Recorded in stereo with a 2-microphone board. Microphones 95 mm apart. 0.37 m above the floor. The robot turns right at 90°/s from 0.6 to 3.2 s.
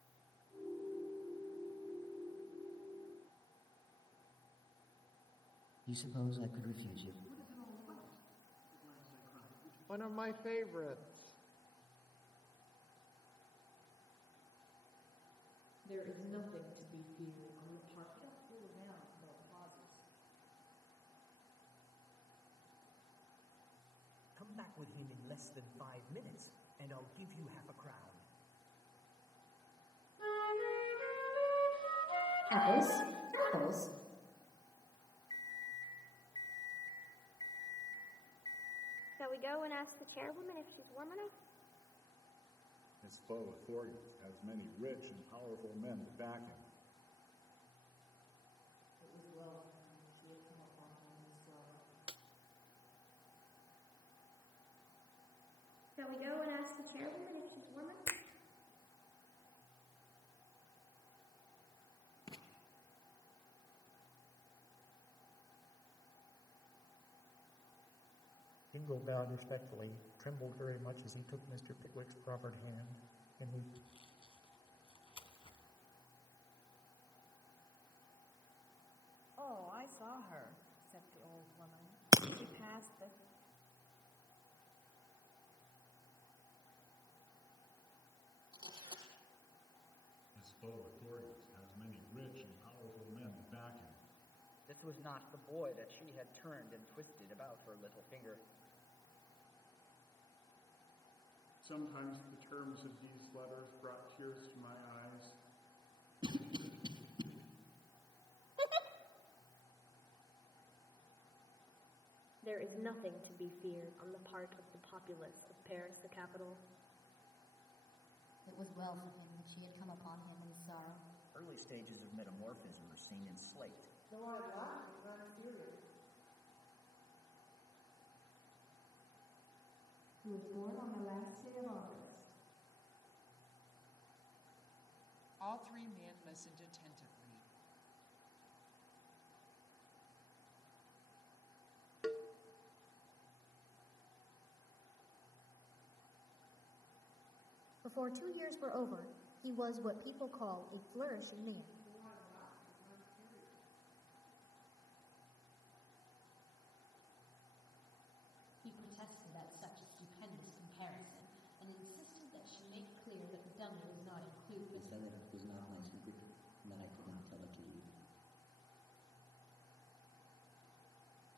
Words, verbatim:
You suppose I could refuse you? One of my favorites. There is nothing to be feared on the part of cool down no pauses. Come back with him in less than five minutes, and I'll give you half a crown. Apples, apples. Shall we go and ask the chairwoman if she's warm enough? His foe, Thorgith, has many rich and powerful men to back him. It was well she had come upon him as well. Shall we go and ask the chairwoman if she's warm enough? Dingle bowed respectfully, trembled very much as he took Mister Pickwick's proffered hand, and we... Oh, I saw her, said the old woman. She passed the... His foe, Thorgith, has many rich and powerful men to back him. This was not the boy that she had turned and twisted about her little finger. Sometimes the terms of these letters brought tears to my eyes. There is nothing to be feared on the part of the populace of Paris, the capital. It was well for him that she had come upon him in sorrow. Early stages of metamorphism are seen in slate. So I laughed and ran serious. He was born on the last day of August. All three men listened attentively. Before two years were over, he was what people call a flourishing man. He protested at such a stupendous comparison and insisted that she make clear that the dummy was not included. It said that it was not my secret, and that I could not tell it to you.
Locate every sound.
5.9 s a man speaking: 60° left (ahead or behind), 2 m
7.2 s a man speaking: 45° left (ahead or behind), 4 m
9.9 s a woman speaking: 10° left (ahead or behind), 0.8 m
15.8 s a woman speaking: 75° left (ahead or behind), 3.5 m
18.1 s a man speaking: 25° left (ahead or behind), 7 m
24.4 s a man speaking: 30° right (ahead or behind), 1.7 m
30.2 s a flute: 70° left (ahead or behind), 3.5 m
32.5 s a woman speaking: 35° left (ahead or behind), 7 m
35.3 s an alarm clock: 55° left (ahead or behind), 3.5 m
39.2 s a woman speaking: 20° left (ahead or behind), 0.9 m
43.0 s a man speaking: 35° right (ahead or behind), 1.4 m
49.0 s a woman speaking: 50° left (ahead or behind), 8 m
52.1 s a snare drum: 70° right (ahead or behind), 0.5 m
56.0 s a woman speaking: 25° right (ahead or behind), 6.5 m
58.1 s a finger snap: 25° left (ahead or behind), 0.8 m
62.3 s writing: 40° left (ahead or behind), 2 m
68.7 s a man speaking: 45° left (ahead or behind), 1.5 m
73.8 s sawing: 75° left (ahead or behind), 1.8 m
79.4 s a woman speaking: 25° right (ahead or behind), 1.6 m
82.1 s breaking glass: 40° right (ahead or behind), 0.6 m
88.5 s a camera shutter: 40° right (ahead or behind), 4 m
90.3 s a man speaking: 20° left (ahead or behind), 2.5 m
94.7 s a man speaking: 15° left (ahead or behind), 1.3 m
101.6 s a man speaking: 60° left (ahead or behind), 4 m
106.2 s a cough: 55° right (ahead or behind), 3 m
108.6 s a giggle: 60° right (ahead or behind), 0.7 m
112.4 s a woman speaking: 15° right (ahead or behind), 1.2 m
118.5 s a woman speaking: 55° left (ahead or behind), 2.5 m
121.3 s a man speaking: 30° left (ahead or behind), 2 m
124.1 s a woman speaking: 50° left (ahead or behind), 9 m
130.2 s a woman speaking: 20° left (ahead or behind), 3.5 m
135.4 s a woman speaking: 5° right (ahead or behind), 2 m
142.0 s a cowbell: 5° right (ahead or behind), 1.0 m
147.8 s a woman speaking: 40° right (ahead or behind), 1.3 m
151.8 s a woman speaking: 10° left (ahead or behind), 7 m
158.6 s a woman speaking: 60° left (ahead or behind), 2.5 m
164.7 s a man speaking: 50° right (ahead or behind), 5.5 m